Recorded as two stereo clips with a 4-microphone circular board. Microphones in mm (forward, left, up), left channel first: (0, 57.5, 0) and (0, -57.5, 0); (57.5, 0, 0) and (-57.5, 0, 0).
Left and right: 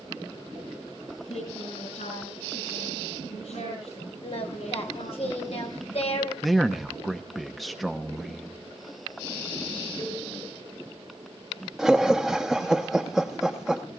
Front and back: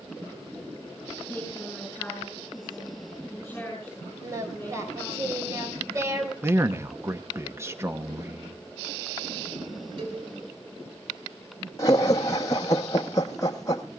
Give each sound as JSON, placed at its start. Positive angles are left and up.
{"t": 1.3, "sound": "a woman speaking", "azimuth_deg": 75, "distance_m": 9.5}
{"t": 4.2, "sound": "singing", "azimuth_deg": 115, "distance_m": 3.5}
{"t": 6.4, "sound": "a man speaking", "azimuth_deg": 180, "distance_m": 1.0}
{"t": 10.0, "sound": "a cowbell", "azimuth_deg": 135, "distance_m": 6.0}
{"t": 11.8, "sound": "laughter", "azimuth_deg": 0, "distance_m": 0.9}